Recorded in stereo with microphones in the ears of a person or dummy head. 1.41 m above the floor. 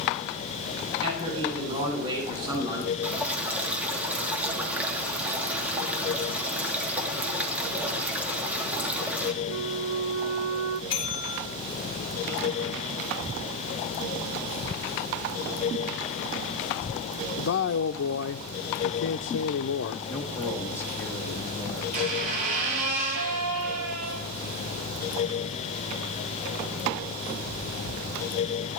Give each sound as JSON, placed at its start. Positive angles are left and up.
{"t": 1.0, "sound": "a man speaking", "side_deg": -25, "distance_m": 9.0}
{"t": 3.0, "sound": "dripping", "side_deg": -10, "distance_m": 3.0}
{"t": 9.5, "sound": "a flute", "side_deg": -75, "distance_m": 0.6}
{"t": 10.9, "sound": "a bell", "side_deg": 30, "distance_m": 3.5}
{"t": 17.4, "sound": "a man speaking", "side_deg": 65, "distance_m": 0.8}
{"t": 20.1, "sound": "a man speaking", "side_deg": 15, "distance_m": 2.5}
{"t": 21.9, "sound": "a squeak", "side_deg": -40, "distance_m": 7.0}